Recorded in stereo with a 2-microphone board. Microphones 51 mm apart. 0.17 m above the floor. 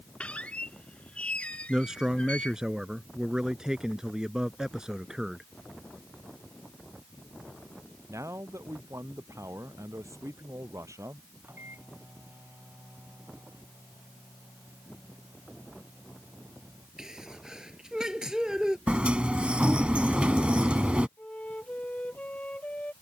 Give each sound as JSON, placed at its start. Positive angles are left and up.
{"t": 0.2, "sound": "a squeak", "side_deg": 25}
{"t": 1.7, "sound": "a man speaking", "side_deg": -15}
{"t": 8.1, "sound": "a man speaking", "side_deg": -85}
{"t": 11.4, "sound": "a microwave", "side_deg": -50}
{"t": 17.0, "sound": "a sneeze", "side_deg": -15}
{"t": 18.9, "sound": "a sliding door", "side_deg": -25}
{"t": 21.2, "sound": "a flute", "side_deg": 25}